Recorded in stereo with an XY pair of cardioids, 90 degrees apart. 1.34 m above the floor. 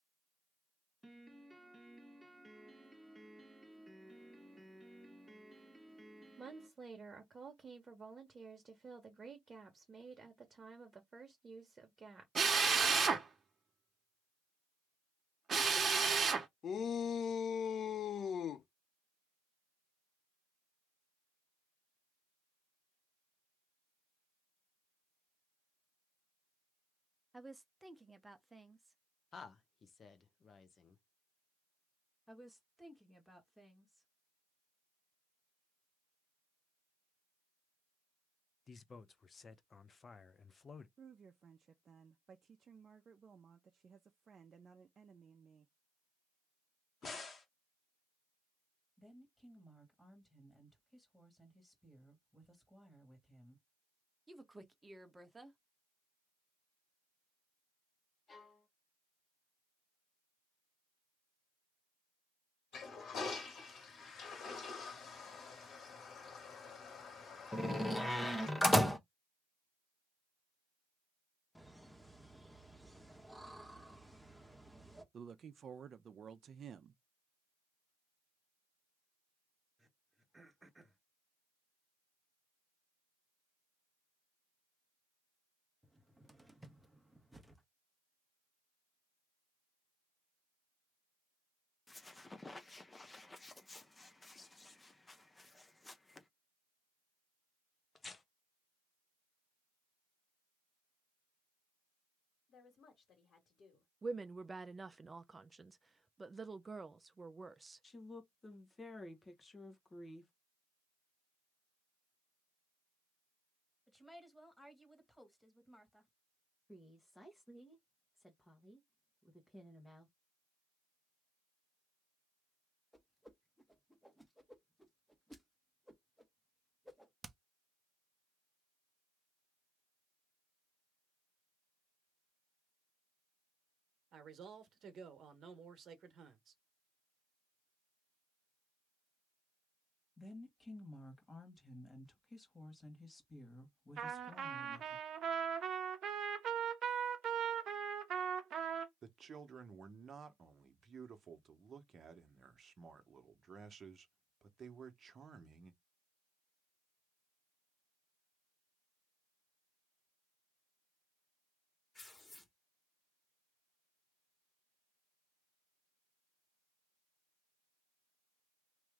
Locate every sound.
1.0 s a piano: straight ahead, 1.5 m
6.4 s a woman speaking: 35° right, 1.3 m
12.3 s a drill: 45° right, 1.2 m
16.6 s a shout: 65° left, 0.5 m
27.3 s a woman speaking: 15° right, 1.1 m
29.3 s a woman speaking: 55° left, 1.1 m
32.3 s a woman speaking: 5° left, 1.7 m
38.7 s a man speaking: 45° left, 0.7 m
41.0 s a woman speaking: 45° right, 0.7 m
47.0 s a crack: 50° left, 1.7 m
49.0 s a woman speaking: 10° left, 2 m
54.3 s a woman speaking: 15° right, 1.2 m
58.3 s a violin: 40° left, 1.1 m
62.7 s a toilet flushing: 65° left, 2 m
67.5 s a door slam: 15° left, 1.2 m
71.5 s laughter: 5° left, 1.6 m
75.1 s a woman speaking: 55° right, 0.7 m
79.8 s throat clearing: 15° right, 1.3 m
85.8 s a cupboard door: 5° right, 1.2 m
91.9 s a squeak: 25° left, 0.8 m
98.0 s tearing paper: 40° left, 0.8 m
102.5 s a woman speaking: 65° left, 2.0 m
104.0 s a woman speaking: 25° right, 0.6 m
107.8 s a woman speaking: 35° left, 1.5 m
113.9 s a woman speaking: 5° left, 2.5 m
116.7 s a woman speaking: 15° left, 1.3 m
122.9 s a whoosh: 5° left, 1.3 m
127.2 s hammering: 30° right, 0.8 m
134.1 s a man speaking: 65° right, 1.2 m
140.2 s a woman speaking: 30° left, 2.0 m
144.0 s a trumpet: 65° right, 0.8 m
149.0 s a man speaking: 45° right, 1.1 m
161.9 s tearing paper: 30° left, 1.9 m